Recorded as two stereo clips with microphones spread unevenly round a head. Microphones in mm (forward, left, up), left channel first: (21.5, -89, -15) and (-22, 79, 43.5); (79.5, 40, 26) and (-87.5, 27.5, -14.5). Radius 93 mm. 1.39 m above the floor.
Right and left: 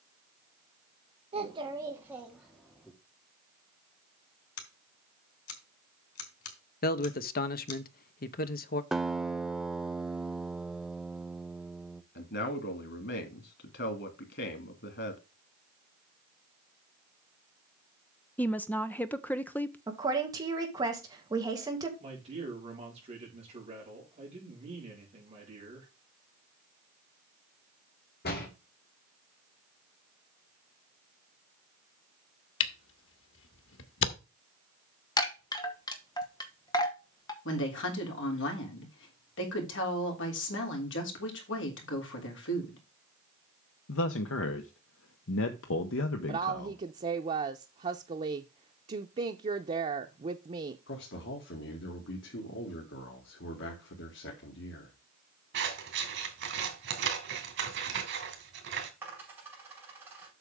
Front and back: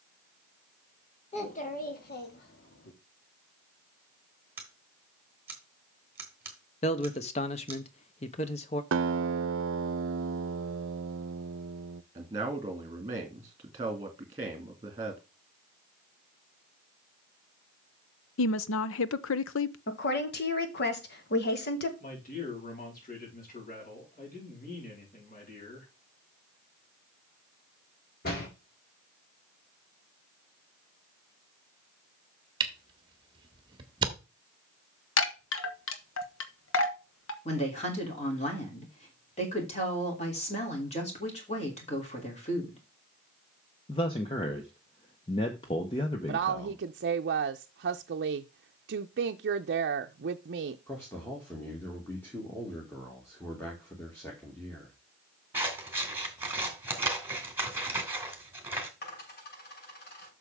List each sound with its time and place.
1.3 s a child speaking: 50° left, 1.6 m; by 2.9 s 10° left, 2.5 m
4.6 s scissors: 90° right, 2.5 m
6.8 s a man speaking: 60° right, 0.9 m
8.9 s a guitar: 175° right, 0.6 m
12.2 s a man speaking: 100° right, 2.5 m
18.4 s a woman speaking: 5° left, 0.8 m
19.9 s a woman speaking: 30° left, 2.5 m
22.0 s a man speaking: 45° left, 4.5 m
28.2 s a door slam: 35° right, 3 m
32.6 s a camera shutter: 105° right, 1.3 m
35.2 s a chime: 5° right, 1.5 m
37.5 s a woman speaking: 55° right, 3 m
43.9 s a man speaking: 60° right, 0.9 m
46.3 s a woman speaking: 150° left, 0.6 m
50.9 s a man speaking: 75° right, 2 m
55.5 s scissors: 105° left, 2.5 m
59.0 s a dropped coin: 30° left, 5.5 m